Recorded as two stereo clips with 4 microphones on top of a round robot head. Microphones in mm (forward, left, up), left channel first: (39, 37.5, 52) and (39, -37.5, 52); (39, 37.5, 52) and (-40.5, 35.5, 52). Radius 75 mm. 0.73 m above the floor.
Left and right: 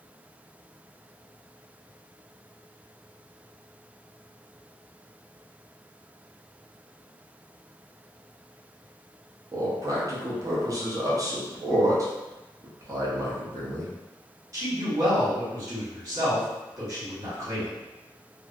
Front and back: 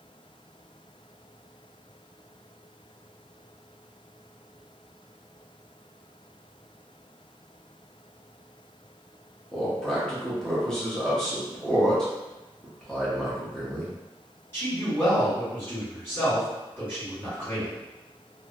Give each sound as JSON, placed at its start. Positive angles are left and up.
{"t": 9.5, "sound": "a man speaking", "azimuth_deg": -80, "distance_m": 1.0}
{"t": 14.5, "sound": "a man speaking", "azimuth_deg": -60, "distance_m": 1.8}